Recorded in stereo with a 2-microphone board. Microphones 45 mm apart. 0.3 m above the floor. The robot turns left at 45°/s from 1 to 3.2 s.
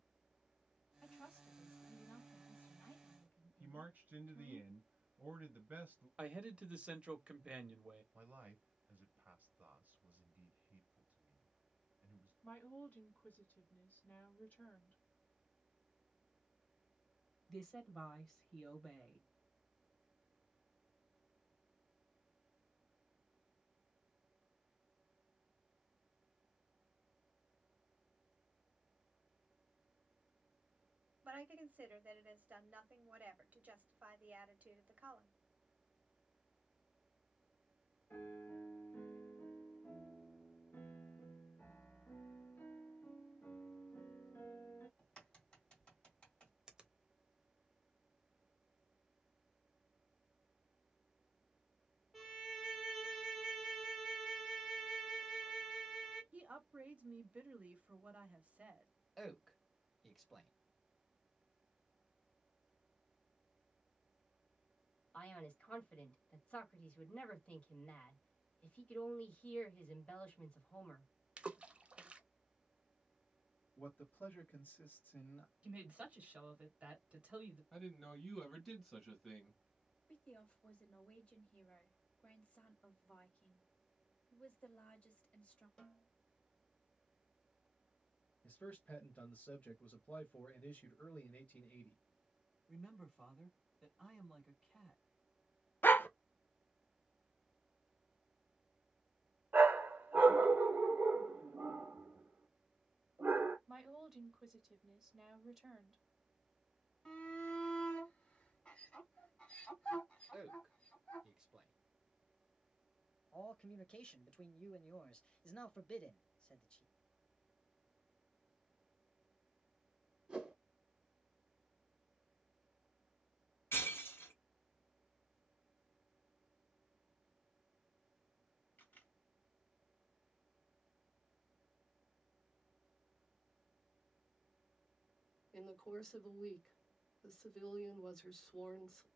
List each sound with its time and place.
1.0 s a woman speaking: 155° left, 2 m; by 4.6 s 55° left, 2 m
3.6 s a man speaking: 45° right (ahead or behind), 1.8 m
6.2 s a man speaking: 25° right (ahead or behind), 1.0 m
8.1 s a man speaking: 35° right (ahead or behind), 1.4 m
12.4 s a woman speaking: 40° left (ahead or behind), 1.6 m
17.5 s a woman speaking: 5° left (ahead or behind), 1.5 m
31.2 s a woman speaking: 40° right (ahead or behind), 1.2 m
38.1 s a piano: 55° left (ahead or behind), 1.2 m
45.0 s a crack: 25° left (ahead or behind), 2 m
46.7 s a finger snap: 15° right (ahead or behind), 0.8 m
52.1 s a violin: 5° right (ahead or behind), 1.2 m
56.3 s a woman speaking: 30° right (ahead or behind), 1.0 m
59.2 s a man speaking: centre (ahead or behind), 1.1 m
65.1 s a man speaking: 30° left (ahead or behind), 1.7 m
71.4 s a splash: 25° right (ahead or behind), 0.6 m
73.8 s a man speaking: 40° left (ahead or behind), 1.7 m
75.6 s a woman speaking: 30° right (ahead or behind), 1.6 m
77.7 s a man speaking: 5° left (ahead or behind), 1.9 m
80.1 s a woman speaking: 30° left (ahead or behind), 1.4 m
85.8 s a snare drum: 15° left (ahead or behind), 1.9 m
88.4 s a man speaking: 35° left (ahead or behind), 1.0 m
92.7 s a man speaking: centre (ahead or behind), 1.2 m
95.8 s a dog barking: 60° left (ahead or behind), 0.6 m
99.5 s a dog barking: 50° right (ahead or behind), 1.0 m
103.7 s a woman speaking: 5° right (ahead or behind), 1.5 m
107.0 s a shout: 25° left (ahead or behind), 1.8 m
110.3 s a man speaking: 15° right (ahead or behind), 1.1 m
113.3 s a man speaking: 25° left (ahead or behind), 1.0 m
120.3 s a whoosh: 20° right (ahead or behind), 1.0 m
123.7 s breaking glass: 70° left (ahead or behind), 1.5 m
128.8 s a camera shutter: 40° left (ahead or behind), 2 m
135.5 s a woman speaking: 10° left (ahead or behind), 1.6 m